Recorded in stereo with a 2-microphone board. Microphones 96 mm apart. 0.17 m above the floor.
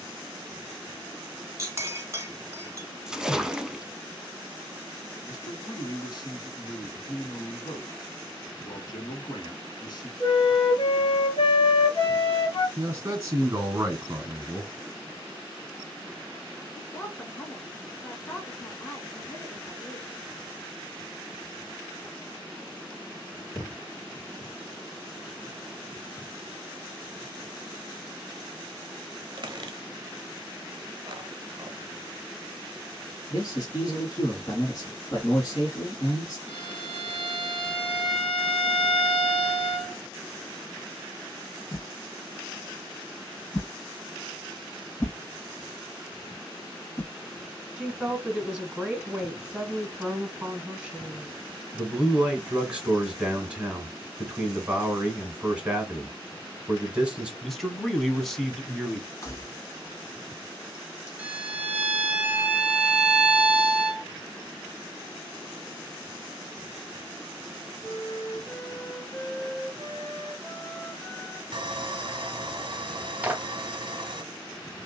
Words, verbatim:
Mister Wu received the Juno vote, while General Grant received... Yes, that seemed all right, thought Mabel. Well, for heaven, but I thought with my eyes and heard it with my ears. This is easily cured by medicine, but more safely and... She felt that it was a great weight suddenly thrown upon her shoulders. The blue light drugstores downtown, between the Bowery and First Avenue, were the distance Mister Greeley received nearly...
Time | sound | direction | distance
1.6 | a clink | 30° right (ahead or behind) | 0.8 m
3.1 | a splash | 5° right (ahead or behind) | 0.6 m
5.2 | a man speaking | 45° left (ahead or behind) | 1.4 m
10.2 | a flute | 65° left (ahead or behind) | 1.6 m
12.8 | a man speaking | 25° right (ahead or behind) | 1.3 m
16.8 | a woman speaking | 25° left (ahead or behind) | 1.8 m
23.5 | a thud | 20° left (ahead or behind) | 2 m
29.4 | a squeak | 50° right (ahead or behind) | 0.8 m
33.3 | a man speaking | 40° left (ahead or behind) | 1.4 m
36.5 | a violin | 65° left (ahead or behind) | 1.5 m
41.7 | a whoosh | 25° left (ahead or behind) | 0.6 m
47.8 | a woman speaking | 10° right (ahead or behind) | 1.3 m
51.7 | a man speaking | 10° right (ahead or behind) | 1.5 m
57.4 | a man speaking | centre (ahead or behind) | 1.0 m
59.2 | keys jangling | 30° left (ahead or behind) | 1.2 m
61.2 | a violin | 15° right (ahead or behind) | 1.1 m
67.8 | a flute | 30° left (ahead or behind) | 2.5 m
71.5 | sawing | 50° right (ahead or behind) | 0.8 m
73.2 | a clap | 20° right (ahead or behind) | 0.9 m